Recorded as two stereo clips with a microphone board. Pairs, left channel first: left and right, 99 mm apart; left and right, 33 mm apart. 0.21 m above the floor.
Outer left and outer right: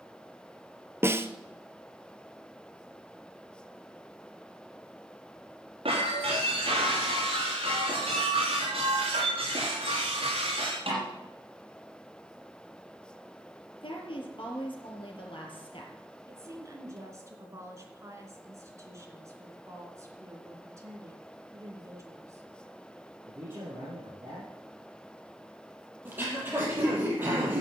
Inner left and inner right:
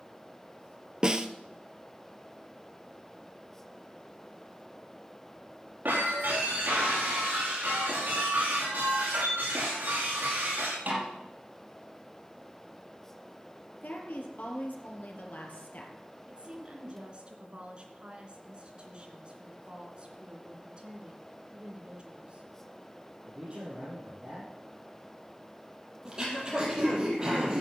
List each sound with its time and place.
1.0 s a snare drum: 25° right (ahead or behind), 1.0 m
5.8 s breaking glass: 65° right (ahead or behind), 7 m
10.9 s a snare drum: 65° right (ahead or behind), 6.5 m
13.8 s a woman speaking: 60° left (ahead or behind), 4 m
16.3 s a woman speaking: 30° right (ahead or behind), 2.5 m
23.3 s a man speaking: 25° right (ahead or behind), 7 m
26.1 s throat clearing: 20° right (ahead or behind), 5 m